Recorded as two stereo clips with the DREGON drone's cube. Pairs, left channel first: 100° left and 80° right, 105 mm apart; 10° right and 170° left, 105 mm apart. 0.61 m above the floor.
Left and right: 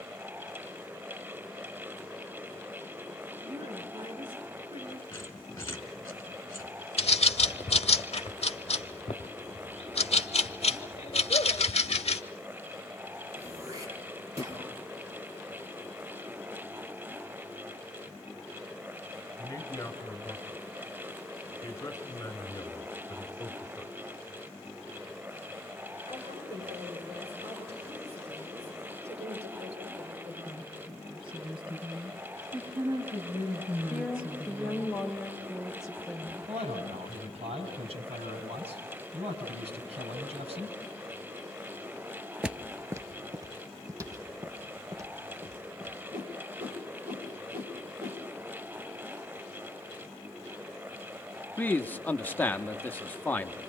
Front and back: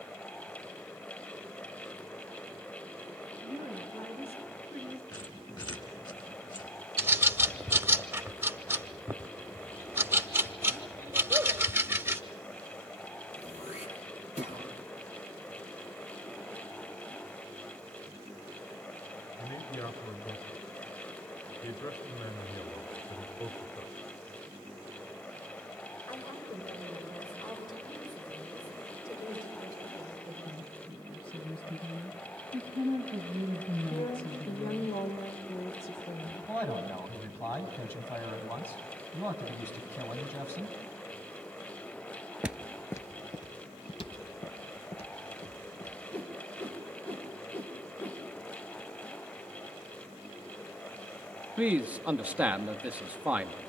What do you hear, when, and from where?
3.4 s a woman speaking: 40° right, 8 m
5.1 s a squeak: 35° left, 3 m
7.0 s a bird: 100° left, 0.8 m
13.3 s throat clearing: 20° right, 7.5 m
19.4 s a man speaking: 40° left, 3.5 m
26.1 s a woman speaking: 65° right, 10 m
30.4 s a woman speaking: 45° right, 4.5 m
33.9 s a woman speaking: 5° left, 2.5 m
36.5 s a man speaking: 75° right, 5.5 m
42.4 s footsteps: 145° right, 0.6 m; by 46.0 s 15° right, 3 m
46.1 s a whoosh: 80° right, 2.5 m
51.6 s a man speaking: 125° left, 0.7 m